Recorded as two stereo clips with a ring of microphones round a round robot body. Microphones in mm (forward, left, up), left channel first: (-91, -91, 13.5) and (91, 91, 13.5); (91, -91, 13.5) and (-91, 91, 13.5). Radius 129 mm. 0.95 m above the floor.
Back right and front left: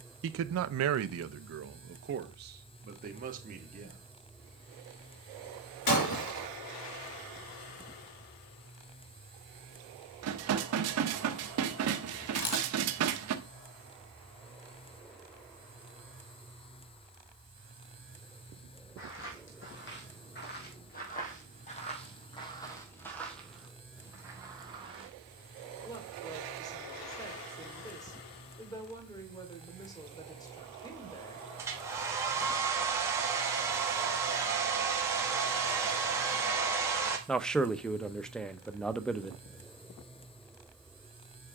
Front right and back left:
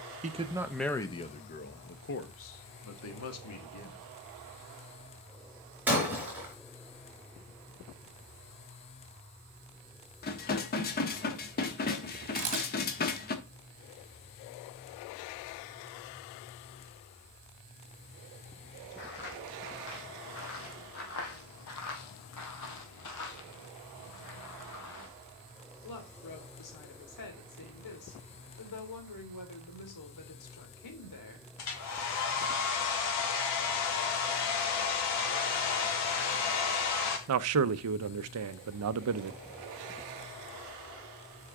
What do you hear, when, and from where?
0.2 s a man speaking: 80° left, 0.7 m; by 4.0 s 20° right, 2 m
5.9 s breaking glass: 140° right, 5 m
10.2 s dishes clattering: 10° left, 1.1 m
12.3 s a camera shutter: 165° right, 1.7 m
19.0 s footsteps: 95° right, 3.5 m; by 25.1 s 20° right, 2 m
25.8 s a woman speaking: 60° right, 2.5 m
31.6 s a hair dryer: 35° right, 2.0 m
37.3 s a man speaking: 140° left, 0.6 m